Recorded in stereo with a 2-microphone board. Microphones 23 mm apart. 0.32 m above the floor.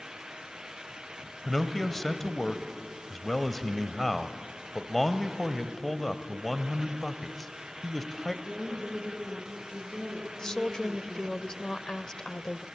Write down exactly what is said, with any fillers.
Pinocchio set to work as well as he knew how, but long before he had pulled up the one hundred buckets, he was tightly... The soldier in the field is not asked either to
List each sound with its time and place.
1.4 s a man speaking: 10° left (ahead or behind), 1.2 m
8.4 s a woman speaking: 10° left (ahead or behind), 4.5 m
10.4 s a woman speaking: 30° left (ahead or behind), 0.9 m